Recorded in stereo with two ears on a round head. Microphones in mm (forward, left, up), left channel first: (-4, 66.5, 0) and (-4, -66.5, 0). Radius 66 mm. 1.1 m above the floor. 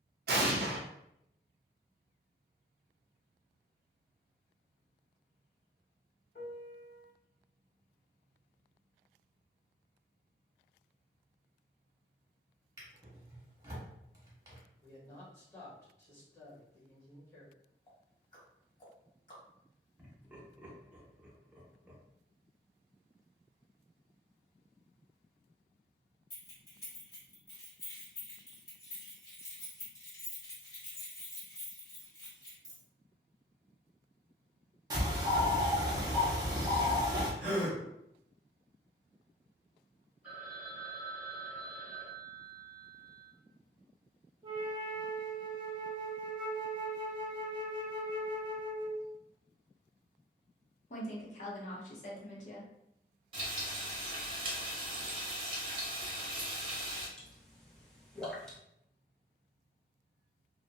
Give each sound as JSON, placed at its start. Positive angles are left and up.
{"t": 0.3, "sound": "an explosion", "side_deg": -80, "distance_m": 0.5}
{"t": 6.3, "sound": "a piano", "side_deg": 55, "distance_m": 0.8}
{"t": 12.8, "sound": "a drawer", "side_deg": -25, "distance_m": 1.0}
{"t": 14.8, "sound": "a man speaking", "side_deg": 20, "distance_m": 1.4}
{"t": 17.9, "sound": "ticking", "side_deg": 35, "distance_m": 1.1}
{"t": 20.0, "sound": "laughter", "side_deg": -10, "distance_m": 0.8}
{"t": 26.3, "sound": "keys jangling", "side_deg": 25, "distance_m": 1.6}
{"t": 32.6, "sound": "a dropped coin", "side_deg": -30, "distance_m": 1.2}
{"t": 34.9, "sound": "a bird", "side_deg": -25, "distance_m": 0.7}
{"t": 37.4, "sound": "a gasp", "side_deg": -15, "distance_m": 1.4}
{"t": 40.2, "sound": "a phone ringing", "side_deg": -10, "distance_m": 1.0}
{"t": 44.4, "sound": "a flute", "side_deg": -35, "distance_m": 0.6}
{"t": 50.9, "sound": "a woman speaking", "side_deg": 55, "distance_m": 0.8}
{"t": 53.3, "sound": "frying", "side_deg": -35, "distance_m": 0.8}
{"t": 57.2, "sound": "a pop", "side_deg": 5, "distance_m": 0.6}